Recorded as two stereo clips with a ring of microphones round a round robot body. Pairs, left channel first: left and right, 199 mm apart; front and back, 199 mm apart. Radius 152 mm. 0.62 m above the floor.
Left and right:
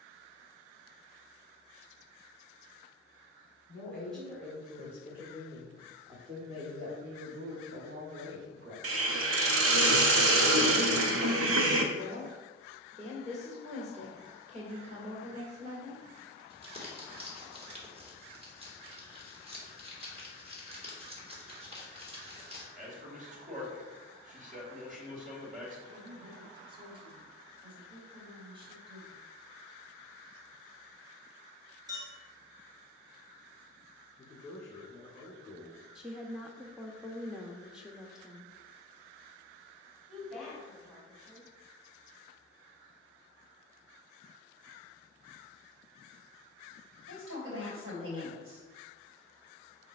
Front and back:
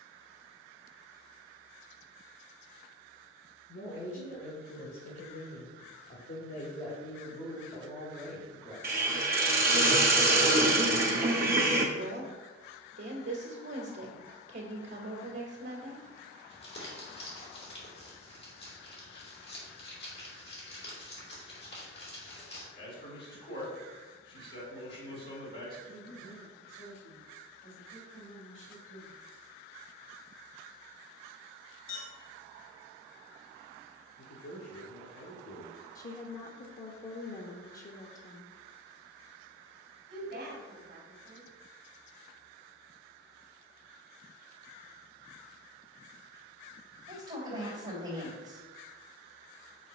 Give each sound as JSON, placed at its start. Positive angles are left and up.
{"t": 3.7, "sound": "a woman speaking", "azimuth_deg": 5, "distance_m": 2.5}
{"t": 8.8, "sound": "a hiss", "azimuth_deg": -120, "distance_m": 0.5}
{"t": 11.9, "sound": "a woman speaking", "azimuth_deg": -150, "distance_m": 1.8}
{"t": 16.5, "sound": "crumpling", "azimuth_deg": -30, "distance_m": 3.0}
{"t": 22.8, "sound": "a man speaking", "azimuth_deg": -40, "distance_m": 2.5}
{"t": 25.9, "sound": "a woman speaking", "azimuth_deg": -25, "distance_m": 3.5}
{"t": 31.9, "sound": "a clink", "azimuth_deg": -20, "distance_m": 3.0}
{"t": 34.2, "sound": "a man speaking", "azimuth_deg": 15, "distance_m": 2.0}
{"t": 36.0, "sound": "a woman speaking", "azimuth_deg": -5, "distance_m": 0.9}
{"t": 40.1, "sound": "a woman speaking", "azimuth_deg": 180, "distance_m": 2.0}
{"t": 47.1, "sound": "a man speaking", "azimuth_deg": -110, "distance_m": 2.5}